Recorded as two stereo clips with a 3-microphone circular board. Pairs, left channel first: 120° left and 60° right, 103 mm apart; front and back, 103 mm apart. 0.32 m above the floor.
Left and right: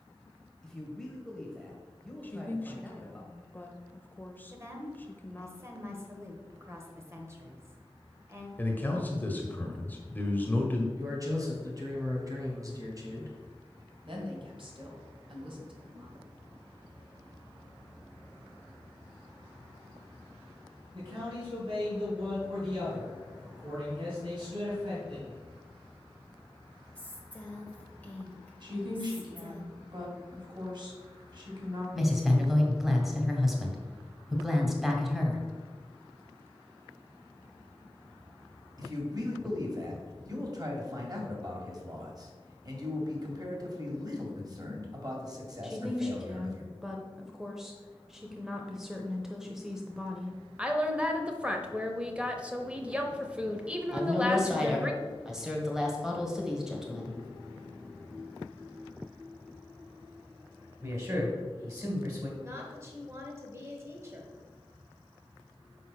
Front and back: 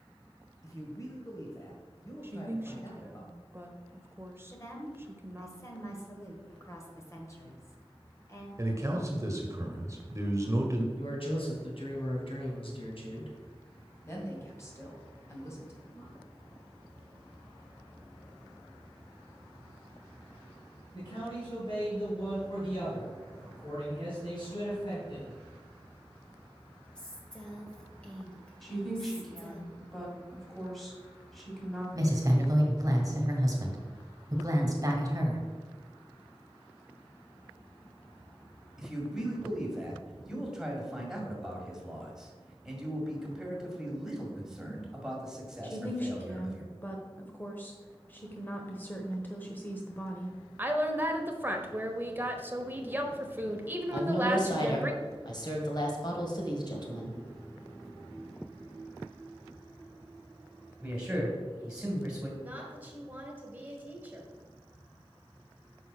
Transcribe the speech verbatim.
If you really believe that, you will try to find out about it. But of course, to them, she cannot send my salute across the centuries. And in accounts of this occurrence, there is no... You are Joseph, the dreamer of dreams, dear Jude. Then they kept still and listened to the mother. The counties obeyed the one or the other, according as they stood affected. Stealth ink. She thinks she can, but of course, she cannot. Missus Vanderlooy glanced at her husband, who glanced back at her. If you really believe that, you will try to find out about his laws, and you will be comparatively little concerned about the success or failure of it. She thinks she can, but of course, she cannot be certain until she sees the body. I learned that at the front, where we got so we'd yell for food, even when the last cider. I served the last bottles to these gentlemen. Reassured, he soon persuaded. Not that she wanted to be a teacher.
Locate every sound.
0.6 s a man speaking: 40° left, 1.6 m
2.2 s a woman speaking: 160° left, 0.9 m
4.5 s a woman speaking: 25° right, 1.5 m
8.6 s a man speaking: 175° left, 1.4 m
10.9 s a man speaking: 10° right, 2.5 m
14.1 s a woman speaking: 55° right, 2 m
20.9 s a man speaking: 30° right, 3 m
26.9 s a woman speaking: 65° left, 1.3 m
28.6 s a woman speaking: 90° right, 2.5 m
31.9 s a woman speaking: 145° right, 1.6 m
38.8 s a man speaking: 95° right, 2.0 m
45.6 s a woman speaking: 20° left, 0.9 m
50.6 s a woman speaking: 130° right, 1.0 m
53.9 s a woman speaking: 25° left, 1.8 m
60.8 s a man speaking: 105° right, 2.5 m
62.4 s a woman speaking: 110° right, 1.9 m